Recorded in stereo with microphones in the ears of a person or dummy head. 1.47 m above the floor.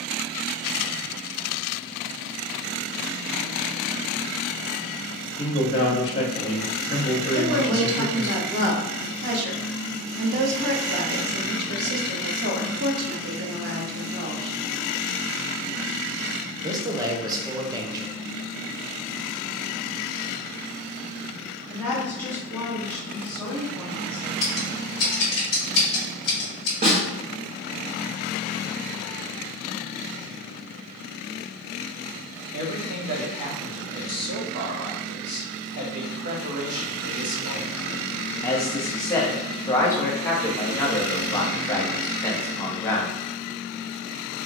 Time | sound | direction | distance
5.4 | a man speaking | 30° left (ahead or behind) | 1.1 m
7.3 | a woman speaking | 60° right (ahead or behind) | 0.8 m
16.6 | a man speaking | 20° right (ahead or behind) | 0.6 m
21.7 | a woman speaking | 10° left (ahead or behind) | 1.1 m
24.4 | scissors | 25° left (ahead or behind) | 1.6 m
26.8 | a snare drum | 45° right (ahead or behind) | 1.0 m
32.5 | a man speaking | 45° right (ahead or behind) | 0.7 m
38.4 | a man speaking | 15° left (ahead or behind) | 0.8 m